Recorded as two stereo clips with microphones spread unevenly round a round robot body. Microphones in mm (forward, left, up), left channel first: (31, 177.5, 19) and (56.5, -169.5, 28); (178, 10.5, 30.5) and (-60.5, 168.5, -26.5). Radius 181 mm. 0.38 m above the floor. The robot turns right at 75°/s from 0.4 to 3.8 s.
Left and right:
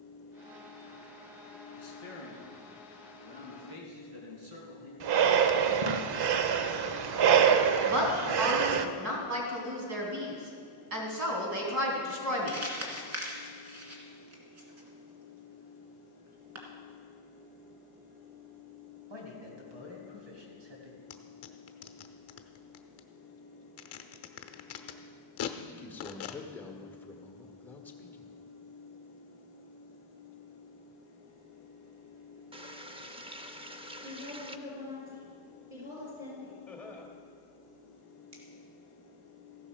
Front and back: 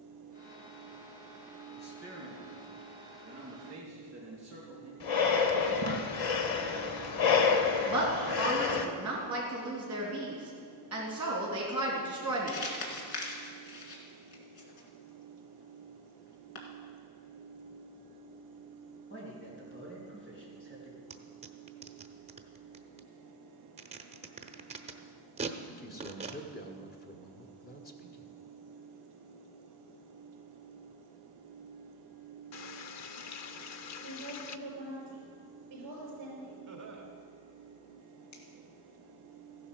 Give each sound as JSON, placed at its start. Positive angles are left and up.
{"t": 1.8, "sound": "a man speaking", "azimuth_deg": 85, "distance_m": 4.0}
{"t": 5.0, "sound": "breathing", "azimuth_deg": -65, "distance_m": 0.7}
{"t": 7.9, "sound": "a woman speaking", "azimuth_deg": -130, "distance_m": 3.0}
{"t": 12.5, "sound": "crumpling", "azimuth_deg": -35, "distance_m": 2.5}
{"t": 19.1, "sound": "a man speaking", "azimuth_deg": -100, "distance_m": 3.0}
{"t": 21.1, "sound": "tearing paper", "azimuth_deg": 110, "distance_m": 0.8}
{"t": 25.7, "sound": "a man speaking", "azimuth_deg": 15, "distance_m": 1.3}
{"t": 32.5, "sound": "a running tap", "azimuth_deg": -15, "distance_m": 0.6}
{"t": 34.0, "sound": "a woman speaking", "azimuth_deg": -165, "distance_m": 5.0}
{"t": 36.7, "sound": "laughter", "azimuth_deg": 180, "distance_m": 1.9}
{"t": 38.3, "sound": "a finger snap", "azimuth_deg": -30, "distance_m": 3.0}